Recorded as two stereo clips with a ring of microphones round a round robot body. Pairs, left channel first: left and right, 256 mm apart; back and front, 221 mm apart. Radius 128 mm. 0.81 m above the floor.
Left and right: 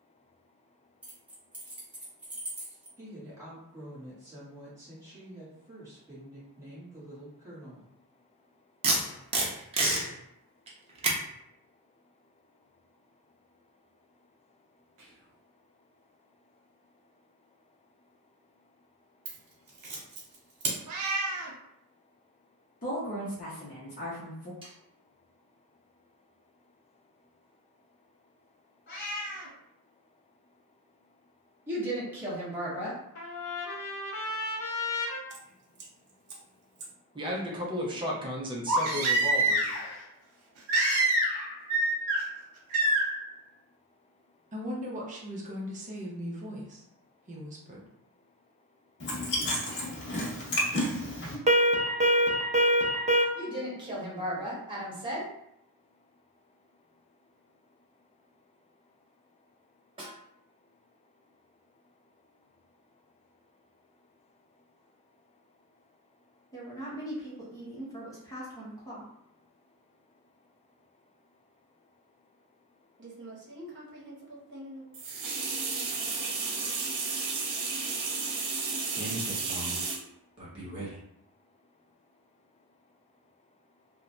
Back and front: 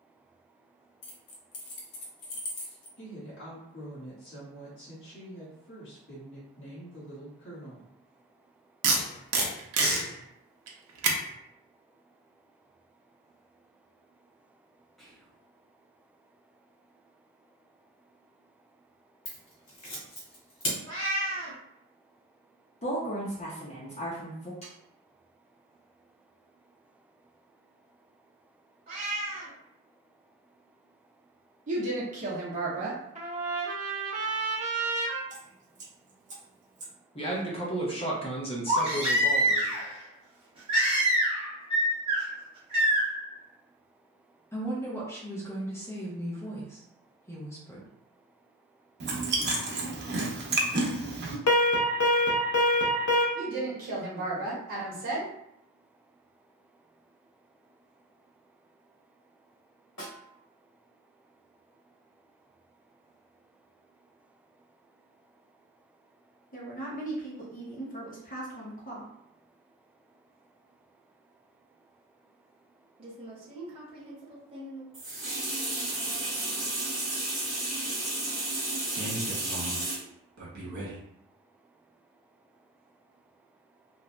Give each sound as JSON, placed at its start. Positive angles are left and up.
{"t": 1.0, "sound": "keys jangling", "azimuth_deg": -175, "distance_m": 0.7}
{"t": 3.0, "sound": "a woman speaking", "azimuth_deg": -165, "distance_m": 1.4}
{"t": 8.8, "sound": "tape being pulled", "azimuth_deg": -25, "distance_m": 0.5}
{"t": 15.0, "sound": "whispering", "azimuth_deg": -90, "distance_m": 0.9}
{"t": 19.2, "sound": "scissors", "azimuth_deg": -135, "distance_m": 1.2}
{"t": 20.9, "sound": "a cat meowing", "azimuth_deg": -115, "distance_m": 0.6}
{"t": 22.8, "sound": "a woman speaking", "azimuth_deg": 135, "distance_m": 0.6}
{"t": 24.6, "sound": "sawing", "azimuth_deg": -145, "distance_m": 1.1}
{"t": 28.9, "sound": "a cat meowing", "azimuth_deg": 50, "distance_m": 1.1}
{"t": 31.7, "sound": "a woman speaking", "azimuth_deg": -15, "distance_m": 0.8}
{"t": 33.1, "sound": "a trumpet", "azimuth_deg": 60, "distance_m": 0.8}
{"t": 35.3, "sound": "dripping", "azimuth_deg": -55, "distance_m": 0.6}
{"t": 37.1, "sound": "a man speaking", "azimuth_deg": -145, "distance_m": 0.6}
{"t": 38.7, "sound": "a baby crying", "azimuth_deg": -70, "distance_m": 0.8}
{"t": 44.5, "sound": "a woman speaking", "azimuth_deg": -110, "distance_m": 0.7}
{"t": 49.0, "sound": "chewing", "azimuth_deg": 40, "distance_m": 0.8}
{"t": 51.5, "sound": "an alarm", "azimuth_deg": -155, "distance_m": 0.6}
{"t": 53.4, "sound": "a woman speaking", "azimuth_deg": -25, "distance_m": 1.1}
{"t": 60.0, "sound": "a snare drum", "azimuth_deg": -160, "distance_m": 1.1}
{"t": 66.5, "sound": "a woman speaking", "azimuth_deg": 160, "distance_m": 0.8}
{"t": 73.0, "sound": "a woman speaking", "azimuth_deg": -60, "distance_m": 0.9}
{"t": 74.9, "sound": "a running tap", "azimuth_deg": -90, "distance_m": 0.9}
{"t": 79.0, "sound": "a man speaking", "azimuth_deg": -25, "distance_m": 1.4}